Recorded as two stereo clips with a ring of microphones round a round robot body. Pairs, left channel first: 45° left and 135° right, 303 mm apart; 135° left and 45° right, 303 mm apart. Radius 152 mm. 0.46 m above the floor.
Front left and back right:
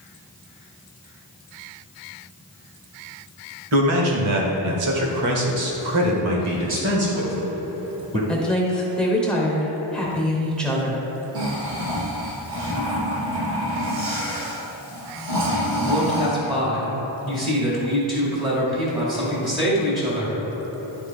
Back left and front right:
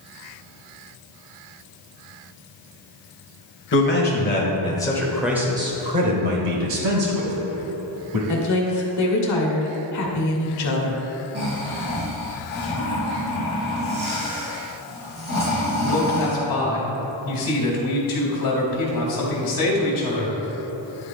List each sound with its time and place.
3.7 s a man speaking: 175° right, 1.7 m; by 8.2 s 70° right, 2.5 m
8.3 s a woman speaking: 130° left, 1.5 m
11.3 s snoring: 100° right, 3 m
15.8 s a man speaking: 155° left, 2 m